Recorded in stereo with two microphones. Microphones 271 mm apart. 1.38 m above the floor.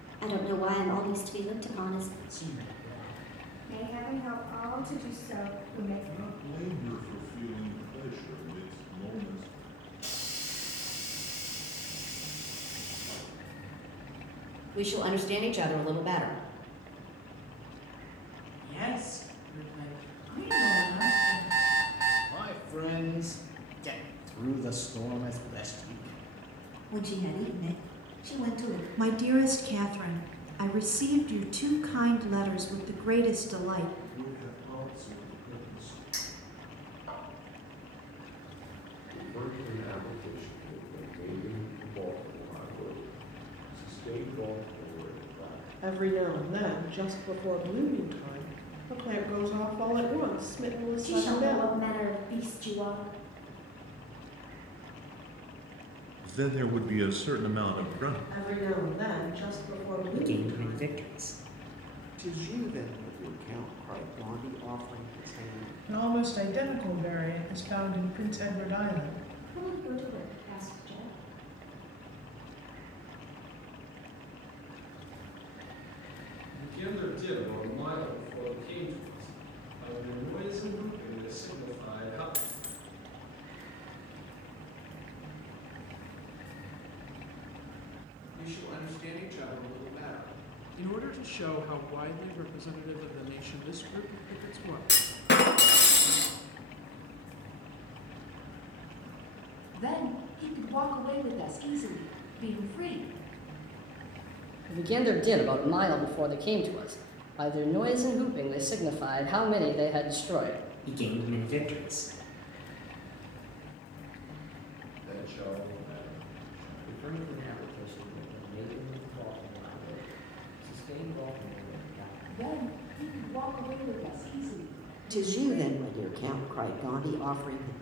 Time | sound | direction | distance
0.2 | a woman speaking | 20° left (ahead or behind) | 1.1 m
2.2 | a man speaking | 55° left (ahead or behind) | 1.4 m
3.7 | a woman speaking | 40° left (ahead or behind) | 3.5 m
6.1 | a man speaking | 40° left (ahead or behind) | 3.5 m
10.0 | a hiss | 25° left (ahead or behind) | 1.7 m
14.8 | a woman speaking | 25° right (ahead or behind) | 0.9 m
18.6 | a woman speaking | 50° left (ahead or behind) | 2 m
20.5 | an alarm clock | 10° right (ahead or behind) | 1.0 m
22.3 | a man speaking | 10° left (ahead or behind) | 0.7 m
26.9 | a woman speaking | 35° left (ahead or behind) | 1.3 m
29.0 | a woman speaking | 65° right (ahead or behind) | 0.8 m
34.0 | a man speaking | 55° left (ahead or behind) | 2.0 m
36.1 | a clink | 50° left (ahead or behind) | 2.5 m
39.1 | a man speaking | 40° left (ahead or behind) | 2.5 m
45.8 | a woman speaking | 30° right (ahead or behind) | 1.0 m
51.0 | a woman speaking | 55° left (ahead or behind) | 2 m
56.2 | a man speaking | 50° right (ahead or behind) | 0.6 m
58.3 | a woman speaking | 85° left | 3 m
60.1 | a man speaking | 35° right (ahead or behind) | 0.8 m
62.2 | a woman speaking | 5° right (ahead or behind) | 0.9 m
65.9 | a woman speaking | 45° right (ahead or behind) | 1.0 m
69.5 | a woman speaking | 45° right (ahead or behind) | 1.1 m
76.5 | a man speaking | 85° left | 3.5 m
82.3 | a dropped coin | 20° right (ahead or behind) | 0.7 m
88.3 | a woman speaking | 40° left (ahead or behind) | 2 m
90.8 | a woman speaking | 70° left (ahead or behind) | 0.7 m
94.9 | a clunk | 40° left (ahead or behind) | 0.6 m
99.8 | a woman speaking | 60° left (ahead or behind) | 1.2 m
104.7 | a man speaking | 15° right (ahead or behind) | 0.7 m
110.9 | a man speaking | 70° left (ahead or behind) | 1.6 m
115.1 | a man speaking | 70° left (ahead or behind) | 3 m
116.8 | a man speaking | 45° left (ahead or behind) | 1.5 m
122.3 | a woman speaking | 75° left (ahead or behind) | 3.5 m
125.1 | a woman speaking | 15° right (ahead or behind) | 0.8 m